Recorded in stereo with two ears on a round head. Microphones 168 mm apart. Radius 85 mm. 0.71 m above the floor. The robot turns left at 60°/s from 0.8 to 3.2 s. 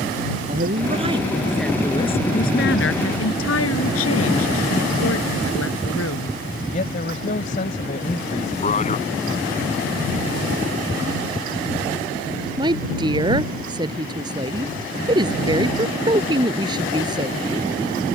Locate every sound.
0.5 s a woman speaking: 135° right; by 6.4 s 80° left
6.7 s a man speaking: 45° left (ahead or behind)
8.6 s a man speaking: 40° left (ahead or behind)
12.6 s a woman speaking: 25° right (ahead or behind)